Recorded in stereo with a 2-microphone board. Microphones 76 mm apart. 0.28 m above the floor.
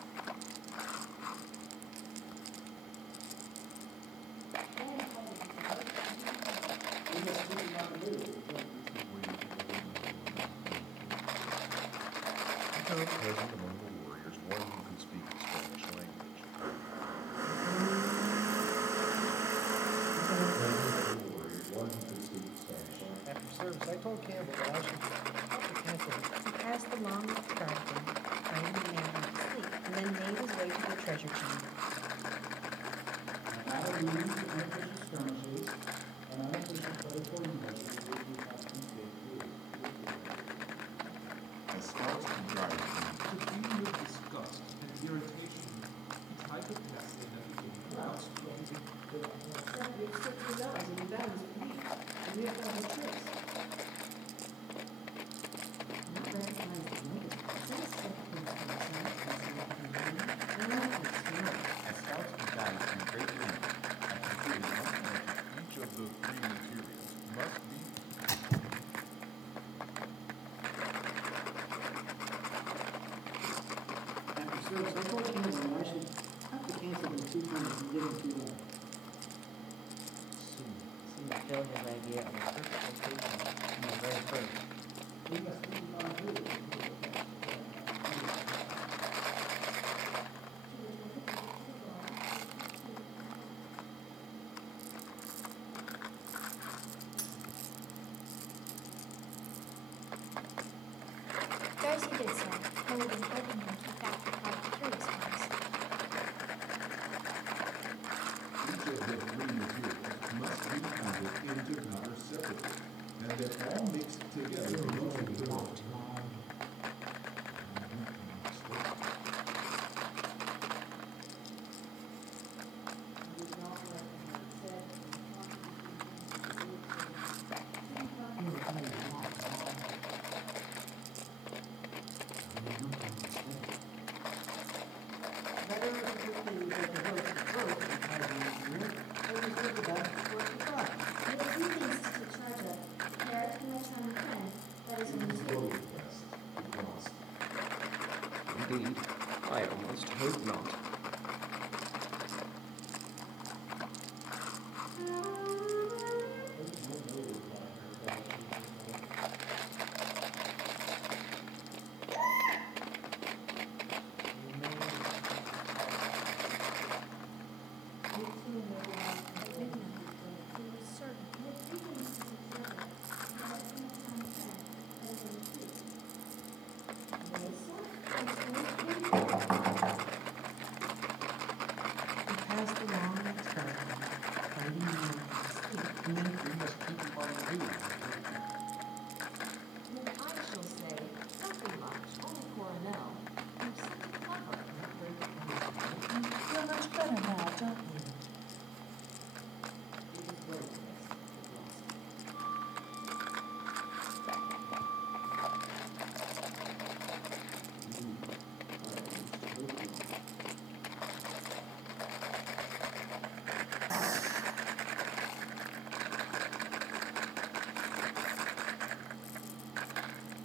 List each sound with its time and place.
4.8 s a woman speaking: 70° left (ahead or behind), 3.5 m
7.1 s a man speaking: 75° left (ahead or behind), 6 m
8.7 s a man speaking: 5° left (ahead or behind), 2.5 m
12.8 s a man speaking: 15° right (ahead or behind), 1.1 m
16.6 s a blender: 40° right (ahead or behind), 0.6 m
20.1 s a man speaking: 30° left (ahead or behind), 8 m
23.2 s a man speaking: 15° left (ahead or behind), 1.0 m
26.4 s a woman speaking: 10° left (ahead or behind), 1.0 m
33.4 s a man speaking: 80° left, 7 m
38.9 s a man speaking: 5° left (ahead or behind), 6 m
41.7 s a man speaking: 50° right (ahead or behind), 2.5 m
43.2 s a man speaking: 60° left (ahead or behind), 3 m
47.8 s a woman speaking: 35° left (ahead or behind), 6 m
49.9 s a man speaking: 25° right (ahead or behind), 5.5 m
56.1 s a woman speaking: 70° left (ahead or behind), 3 m
61.9 s a man speaking: 20° left (ahead or behind), 2.5 m
65.5 s a man speaking: 20° left (ahead or behind), 0.9 m
68.0 s tearing paper: 40° left (ahead or behind), 0.9 m
74.4 s a man speaking: 10° right (ahead or behind), 3.5 m
80.4 s a man speaking: 15° left (ahead or behind), 1.0 m
85.3 s a man speaking: 75° left (ahead or behind), 5 m
90.7 s a woman speaking: 65° left (ahead or behind), 3.5 m
97.2 s a dropped coin: 65° left (ahead or behind), 1.4 m
101.8 s a woman speaking: 5° right (ahead or behind), 1.4 m
108.6 s a man speaking: 40° right (ahead or behind), 5 m
114.7 s a woman speaking: 10° right (ahead or behind), 2.5 m
117.5 s a man speaking: 75° left (ahead or behind), 4 m
123.2 s a woman speaking: 20° left (ahead or behind), 6.5 m
128.4 s a woman speaking: 30° left (ahead or behind), 1.9 m
132.4 s a man speaking: 55° right (ahead or behind), 3 m
135.6 s a man speaking: 55° left (ahead or behind), 2.5 m
141.2 s a woman speaking: 75° left (ahead or behind), 5 m
145.1 s a man speaking: 70° left (ahead or behind), 6.5 m
148.5 s a man speaking: 15° right (ahead or behind), 0.9 m
155.0 s a flute: 40° left (ahead or behind), 3.5 m
156.6 s a man speaking: 80° left, 7 m
162.1 s a baby crying: 50° left (ahead or behind), 3.5 m
164.3 s a man speaking: 30° left (ahead or behind), 2.0 m
168.1 s a woman speaking: 35° left (ahead or behind), 5.5 m
169.4 s a woman speaking: 5° right (ahead or behind), 1.2 m
171.4 s a woman speaking: 65° left (ahead or behind), 5 m
177.2 s a woman speaking: 80° left, 8 m
179.1 s knocking: 10° right (ahead or behind), 1.9 m
182.3 s a woman speaking: 50° right (ahead or behind), 1.9 m
186.4 s a man speaking: 15° left (ahead or behind), 2 m
188.3 s a guitar: 40° right (ahead or behind), 5.5 m
189.8 s a woman speaking: 65° right (ahead or behind), 2 m
194.7 s a woman speaking: 40° right (ahead or behind), 4.5 m
196.1 s a woman speaking: 40° right (ahead or behind), 1.5 m
200.1 s a man speaking: 70° left (ahead or behind), 5.5 m
202.3 s a flute: 75° left (ahead or behind), 7.5 m
207.8 s a man speaking: 40° left (ahead or behind), 8 m
213.9 s a gunshot: 45° right (ahead or behind), 0.7 m